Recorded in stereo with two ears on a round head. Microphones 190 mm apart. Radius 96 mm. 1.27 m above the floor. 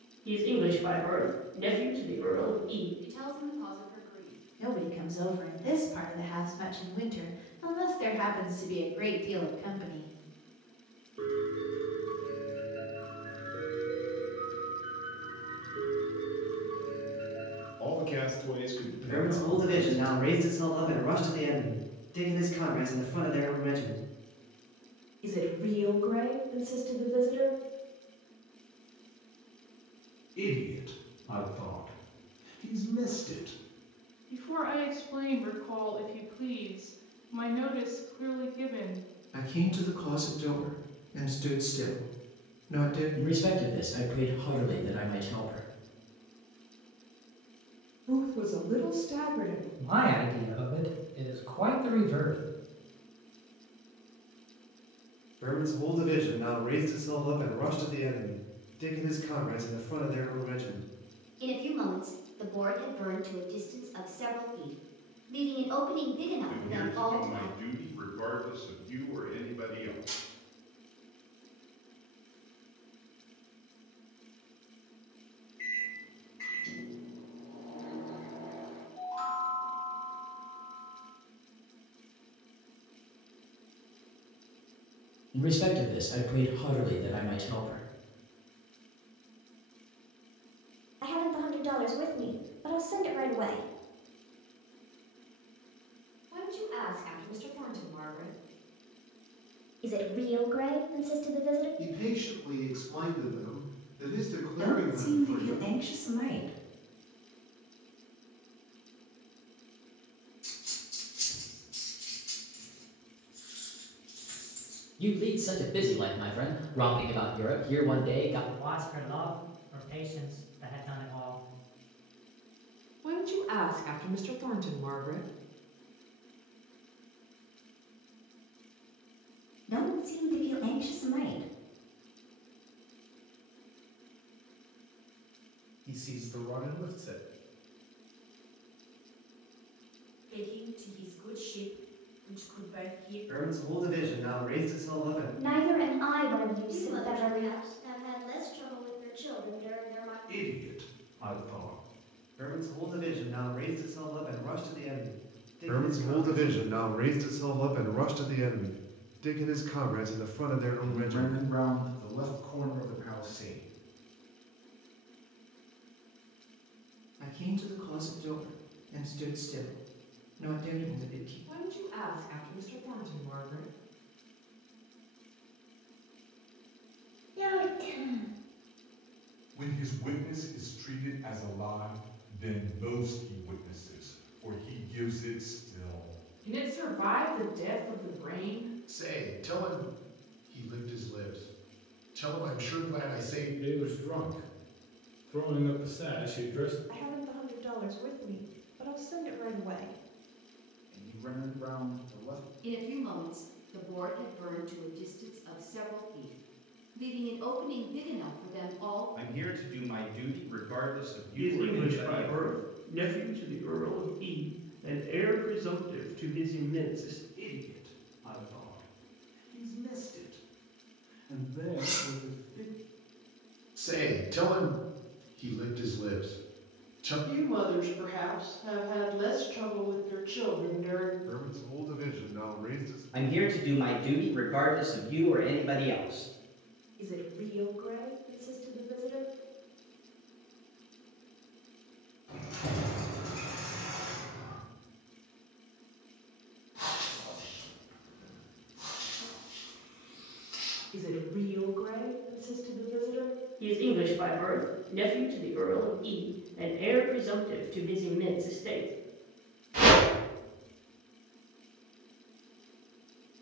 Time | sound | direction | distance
0.2 | a man speaking | 25° right (ahead or behind) | 1.6 m
3.0 | a woman speaking | 70° right (ahead or behind) | 1.1 m
4.6 | a woman speaking | 80° left | 0.8 m
11.2 | a piano | 25° right (ahead or behind) | 0.6 m
17.8 | a man speaking | 35° left (ahead or behind) | 0.6 m
19.1 | a man speaking | 35° left (ahead or behind) | 0.8 m
25.2 | a woman speaking | 25° right (ahead or behind) | 0.9 m
30.4 | a man speaking | 25° left (ahead or behind) | 0.6 m
34.3 | a woman speaking | 90° left | 0.8 m
39.3 | a man speaking | 55° left (ahead or behind) | 1.0 m
43.2 | a man speaking | 65° left (ahead or behind) | 0.8 m
48.1 | a woman speaking | 25° right (ahead or behind) | 0.7 m
49.8 | a man speaking | 30° right (ahead or behind) | 0.7 m
55.4 | a man speaking | 30° left (ahead or behind) | 0.7 m
61.4 | a woman speaking | 60° right (ahead or behind) | 1.1 m
66.5 | a man speaking | 65° left (ahead or behind) | 0.7 m
70.1 | a camera shutter | 25° right (ahead or behind) | 1.1 m
75.6 | a microwave | 20° left (ahead or behind) | 1.0 m
79.0 | a chime | 30° left (ahead or behind) | 0.5 m
85.3 | a man speaking | 25° left (ahead or behind) | 0.5 m
91.0 | a woman speaking | 25° right (ahead or behind) | 0.5 m
96.3 | a woman speaking | 25° right (ahead or behind) | 1.2 m
99.8 | a woman speaking | centre (ahead or behind) | 0.5 m
101.8 | a man speaking | 20° right (ahead or behind) | 1.5 m
104.6 | a woman speaking | 70° left (ahead or behind) | 1.0 m
110.4 | a dropped coin | 15° left (ahead or behind) | 1.0 m
115.0 | a man speaking | 25° left (ahead or behind) | 0.5 m
118.5 | a man speaking | 20° right (ahead or behind) | 1.2 m
123.0 | a woman speaking | 65° right (ahead or behind) | 0.6 m
129.7 | a woman speaking | 60° left (ahead or behind) | 0.6 m
135.9 | a man speaking | 40° right (ahead or behind) | 0.6 m
140.3 | a woman speaking | 70° right (ahead or behind) | 1.2 m
143.3 | a man speaking | 55° right (ahead or behind) | 1.2 m
145.4 | a woman speaking | 85° right | 1.2 m
146.7 | a woman speaking | 55° right (ahead or behind) | 1.0 m
150.3 | a man speaking | 30° right (ahead or behind) | 1.5 m
152.4 | a man speaking | 5° right (ahead or behind) | 0.6 m
155.7 | a man speaking | 70° right (ahead or behind) | 0.5 m
160.8 | a man speaking | 60° left (ahead or behind) | 0.7 m
167.2 | a man speaking | 75° right (ahead or behind) | 1.3 m
171.5 | a woman speaking | 15° right (ahead or behind) | 1.2 m
177.4 | a child speaking | 30° right (ahead or behind) | 0.6 m
179.6 | a man speaking | 30° right (ahead or behind) | 1.4 m
186.4 | a woman speaking | 20° right (ahead or behind) | 1.6 m
188.9 | a man speaking | 80° right | 1.1 m
193.6 | a man speaking | 15° left (ahead or behind) | 0.7 m
196.9 | a woman speaking | 40° right (ahead or behind) | 0.5 m
200.9 | a man speaking | 45° right (ahead or behind) | 1.0 m
202.6 | a woman speaking | 85° right | 1.5 m
209.2 | a man speaking | 40° right (ahead or behind) | 0.7 m
211.4 | a man speaking | 90° right | 1.4 m
217.4 | a man speaking | centre (ahead or behind) | 0.9 m
221.8 | cutlery clinking | 35° left (ahead or behind) | 0.9 m
223.8 | a man speaking | 25° right (ahead or behind) | 1.0 m
227.2 | a woman speaking | 20° right (ahead or behind) | 1.3 m
231.3 | a man speaking | 85° right | 0.7 m
233.1 | a man speaking | 5° right (ahead or behind) | 0.7 m
237.0 | a woman speaking | 65° right (ahead or behind) | 1.0 m
242.3 | keys jangling | 75° left (ahead or behind) | 0.9 m
246.8 | breathing | 55° left (ahead or behind) | 0.7 m
250.9 | a woman speaking | 10° right (ahead or behind) | 0.9 m
253.6 | a man speaking | 25° right (ahead or behind) | 1.6 m
259.7 | a whoosh | 35° right (ahead or behind) | 0.8 m